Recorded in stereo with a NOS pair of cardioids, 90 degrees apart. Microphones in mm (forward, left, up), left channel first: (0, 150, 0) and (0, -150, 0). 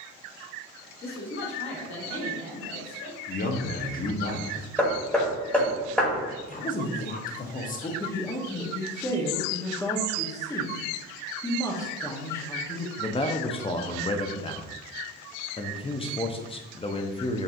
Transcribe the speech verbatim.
This was much higher than any man had expected. Young man, you laughed. It wasn't the act the hospital could be ultimately failed in regard to sin. He must die fighting. The battle was fought on Red Camp, and the king's forces, though inferior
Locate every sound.
1.0 s a woman speaking: 30° left, 1.0 m; by 3.2 s 45° left, 2.5 m
3.3 s a man speaking: 30° left, 0.9 m
4.8 s hammering: 5° left, 1.7 m
6.5 s a woman speaking: 30° left, 1.0 m
8.0 s a woman speaking: 10° left, 1.0 m
13.0 s a man speaking: 20° left, 0.6 m